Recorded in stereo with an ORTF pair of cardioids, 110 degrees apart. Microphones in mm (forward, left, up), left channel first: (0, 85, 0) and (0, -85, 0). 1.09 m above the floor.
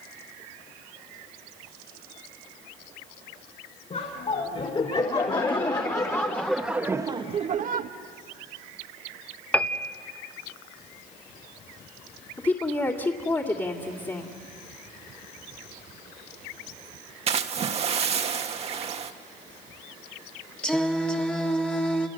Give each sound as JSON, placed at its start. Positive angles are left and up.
{"t": 3.9, "sound": "laughter", "azimuth_deg": 40, "distance_m": 3.5}
{"t": 9.5, "sound": "a piano", "azimuth_deg": 10, "distance_m": 0.8}
{"t": 12.4, "sound": "a woman speaking", "azimuth_deg": 20, "distance_m": 2.0}
{"t": 17.3, "sound": "a splash", "azimuth_deg": -40, "distance_m": 1.4}
{"t": 20.6, "sound": "singing", "azimuth_deg": 5, "distance_m": 1.6}